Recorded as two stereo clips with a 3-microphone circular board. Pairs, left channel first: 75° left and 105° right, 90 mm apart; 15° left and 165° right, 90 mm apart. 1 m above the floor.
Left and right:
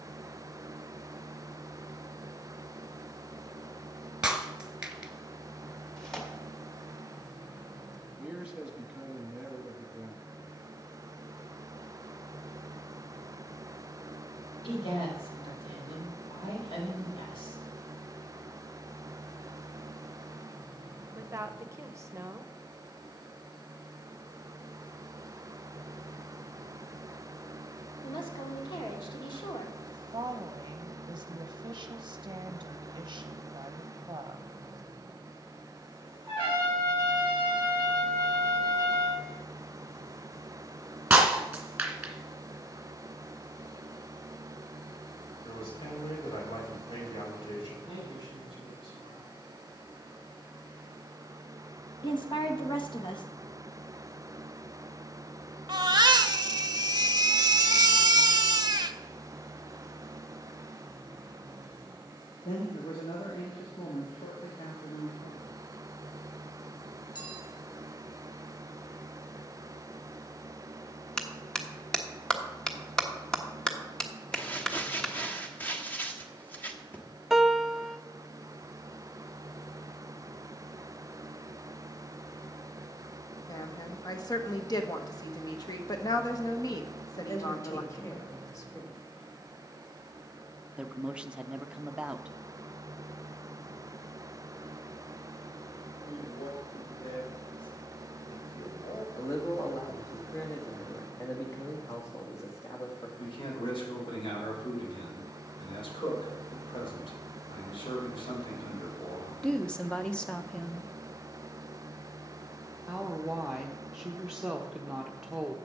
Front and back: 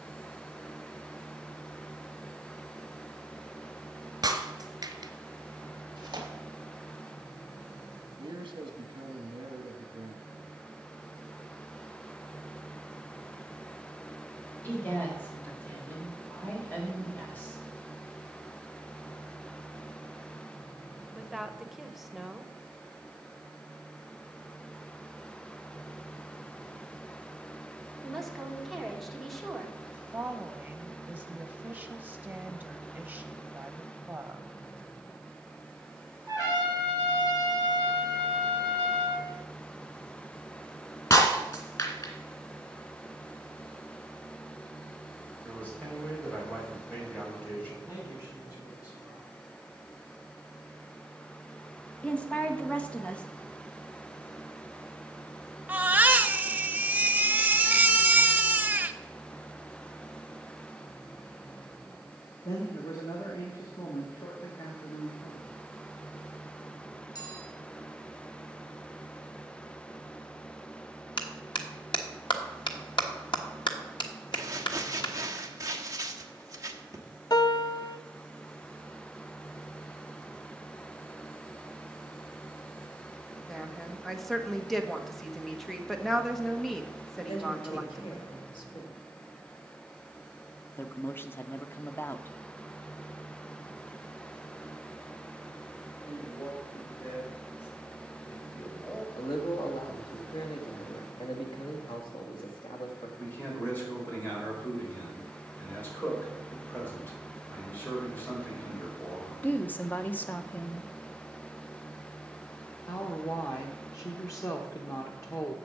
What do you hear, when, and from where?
4.2 s breaking glass: straight behind, 1.4 m
6.0 s tearing paper: 160° left, 2.5 m
8.2 s a man speaking: 175° left, 1.9 m
14.6 s a woman speaking: 85° left, 4.5 m
21.1 s a woman speaking: 75° right, 0.8 m
28.0 s a woman speaking: 105° left, 2 m
29.9 s a woman speaking: 95° right, 0.7 m
36.3 s a trumpet: 70° left, 5 m
41.1 s breaking glass: 30° right, 2.5 m
45.4 s a man speaking: 90° left, 5 m
47.9 s a man speaking: 65° left, 6 m
52.0 s a woman speaking: 90° left, 1.3 m
55.7 s a baby crying: 100° right, 0.6 m
62.5 s a man speaking: 60° left, 1.7 m
67.2 s a bell: 50° left, 3 m
71.2 s a clap: 5° right, 1.1 m
74.3 s crumpling: 145° left, 1.1 m
77.3 s a piano: 20° right, 0.5 m
83.5 s a woman speaking: 105° left, 1.2 m
87.3 s a woman speaking: 25° left, 1.8 m
90.8 s a man speaking: 30° right, 0.6 m
96.0 s a man speaking: 80° left, 4 m
99.2 s a man speaking: 20° left, 2 m
103.2 s a man speaking: 85° left, 4.5 m
109.4 s a woman speaking: 20° left, 0.7 m
112.9 s a woman speaking: 25° right, 0.9 m